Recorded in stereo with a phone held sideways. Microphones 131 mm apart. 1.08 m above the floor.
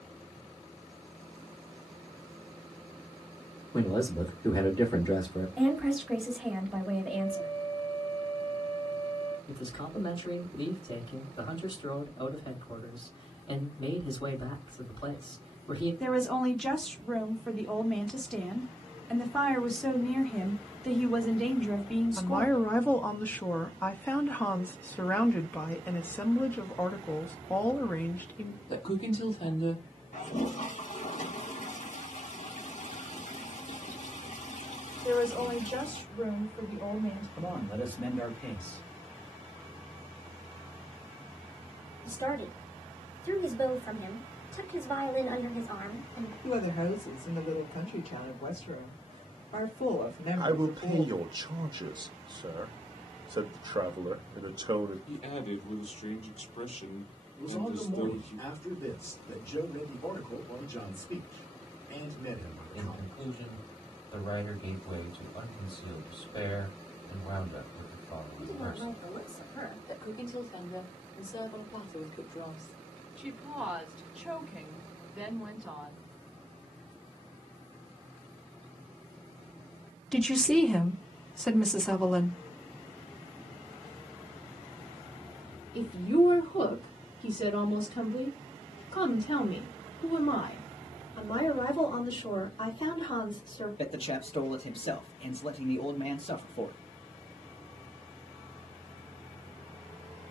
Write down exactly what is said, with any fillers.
Queen Elizabeth, who had a different dress for it. Anne pressed Grace's hand by way of answer. With his complimentary leave-taking, the hunter strode out of headquarters and made his way back to the place where he... There was only just room for the old man to stand, and the fire was so near him that he was in danger of being scorched. On my arrival on the shore, I found Hans surrounded by an assemblage of articles, all arranged in... Der cooking till tender. There was only just room for the old man to... Come on, let us mend our pace. He started, threw his bow from him, tucked his violin under his arm, and... The other houses in the little country town of Westerham are full of memories. I will pay your charges, sir, said the traveller in a tone of... He added with a strange expression. It was on the morning after this that Joe read the article on John's speech, and met him. In conclusion, the writer gave way to unconcealed despair and wound up with the following verse. I did not like the looks of her, that cooking till tender and serve on a platter with cooked rice. She paused, choking, then went on. Did you see him? Said Missus Evelyn. If you are Hook, he said almost humbly, come tell me, who am I? On my arrival on the shore, I found Hans sur- Bet the chap stole it himself, and's letting the old man suffer for it.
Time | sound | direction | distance
3.7 | a man speaking | 35° left (ahead or behind) | 1.8 m
5.6 | a woman speaking | 5° right (ahead or behind) | 2 m
7.1 | a flute | 35° left (ahead or behind) | 2.5 m
9.5 | a man speaking | 40° left (ahead or behind) | 4 m
16.0 | a woman speaking | centre (ahead or behind) | 1.2 m
22.2 | a woman speaking | 15° left (ahead or behind) | 0.8 m
28.7 | a woman speaking | 50° left (ahead or behind) | 1.8 m
30.1 | a toilet flushing | 70° left (ahead or behind) | 1.1 m
35.0 | a woman speaking | 15° left (ahead or behind) | 3 m
37.4 | a man speaking | 10° left (ahead or behind) | 2 m
42.0 | a woman speaking | 20° left (ahead or behind) | 2.5 m
46.4 | a woman speaking | 55° left (ahead or behind) | 2.5 m
50.4 | a man speaking | 35° right (ahead or behind) | 0.7 m
55.1 | a man speaking | 55° left (ahead or behind) | 1.0 m
57.4 | a man speaking | 20° left (ahead or behind) | 2.5 m
62.7 | a man speaking | 40° left (ahead or behind) | 4 m
68.4 | a woman speaking | 40° left (ahead or behind) | 4.5 m
69.9 | a woman speaking | 30° left (ahead or behind) | 3 m
73.2 | a woman speaking | 10° right (ahead or behind) | 1.3 m
80.1 | a woman speaking | 5° left (ahead or behind) | 0.9 m
85.8 | a woman speaking | 45° left (ahead or behind) | 2 m
91.2 | a woman speaking | 40° left (ahead or behind) | 2.5 m
93.8 | a man speaking | 50° left (ahead or behind) | 1.0 m